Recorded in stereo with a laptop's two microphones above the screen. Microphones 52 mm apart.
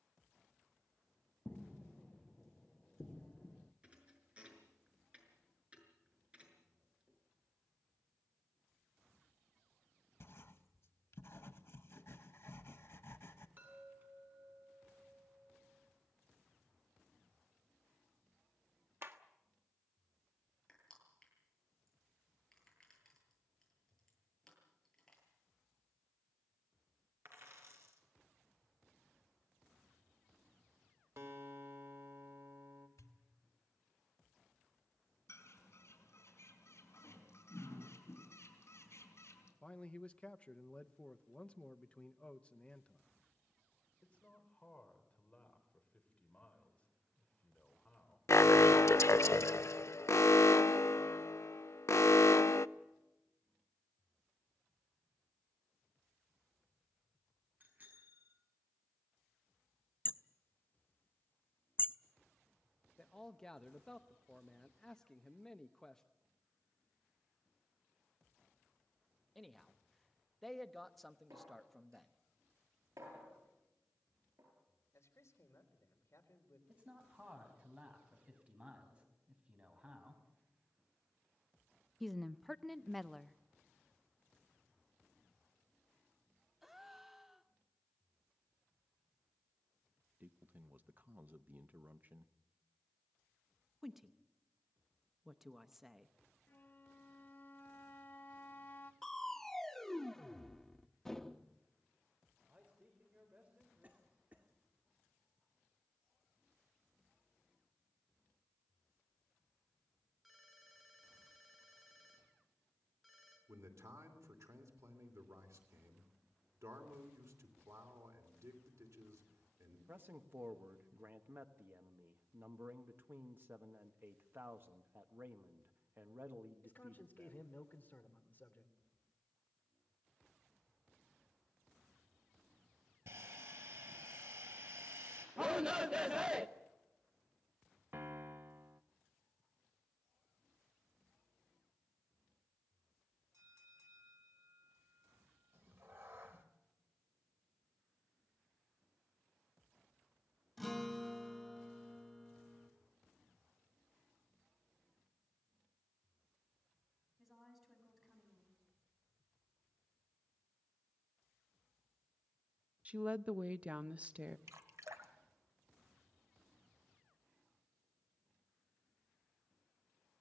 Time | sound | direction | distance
1.4 | footsteps | 20° left (ahead or behind) | 0.9 m
3.8 | a thud | 25° right (ahead or behind) | 6 m
10.2 | writing | 55° left (ahead or behind) | 1.1 m
13.6 | a chime | 40° right (ahead or behind) | 5 m
19.0 | a clap | 45° right (ahead or behind) | 1.2 m
20.7 | crushing | 10° left (ahead or behind) | 9.5 m
27.2 | a dropped coin | 55° right (ahead or behind) | 4 m
31.2 | a guitar | 60° right (ahead or behind) | 1.9 m
33.0 | a pop | 80° left | 1.9 m
35.3 | a bird | 55° left (ahead or behind) | 4.5 m
39.6 | a man speaking | 20° left (ahead or behind) | 0.7 m
44.0 | a man speaking | 25° left (ahead or behind) | 4 m
48.3 | an alarm | 60° left (ahead or behind) | 0.5 m
57.6 | a bicycle bell | 35° right (ahead or behind) | 6 m
60.0 | hammering | 35° left (ahead or behind) | 0.5 m
63.0 | a man speaking | 10° left (ahead or behind) | 0.8 m
69.3 | a man speaking | centre (ahead or behind) | 1.1 m
71.3 | a clink | 90° right | 9 m
74.9 | a man speaking | 60° left (ahead or behind) | 4 m
76.7 | a man speaking | 25° right (ahead or behind) | 5.5 m
82.0 | a woman speaking | centre (ahead or behind) | 0.5 m
86.6 | a gasp | 5° right (ahead or behind) | 1.2 m
90.2 | a man speaking | 35° right (ahead or behind) | 0.6 m
93.8 | a woman speaking | 5° right (ahead or behind) | 0.7 m
96.5 | a flute | 40° left (ahead or behind) | 0.8 m
99.0 | crushing | 10° left (ahead or behind) | 0.7 m
102.5 | a man speaking | 25° right (ahead or behind) | 4 m
103.8 | a cough | 30° right (ahead or behind) | 2.5 m
110.2 | a ringtone | 5° right (ahead or behind) | 9.5 m
113.5 | a man speaking | 70° right (ahead or behind) | 3 m
119.9 | a man speaking | 45° right (ahead or behind) | 1.5 m
126.6 | a man speaking | 35° left (ahead or behind) | 2.5 m
133.1 | sawing | 60° right (ahead or behind) | 4 m
135.4 | a shout | 20° right (ahead or behind) | 0.8 m
137.9 | a piano | 50° right (ahead or behind) | 0.8 m
143.3 | a bell | 70° right (ahead or behind) | 2 m
145.5 | a cat meowing | 45° right (ahead or behind) | 1.2 m
150.6 | a guitar | centre (ahead or behind) | 1.3 m
157.2 | a woman speaking | 5° right (ahead or behind) | 6.5 m
162.8 | a woman speaking | 25° right (ahead or behind) | 0.7 m
164.5 | dripping | 70° right (ahead or behind) | 1.3 m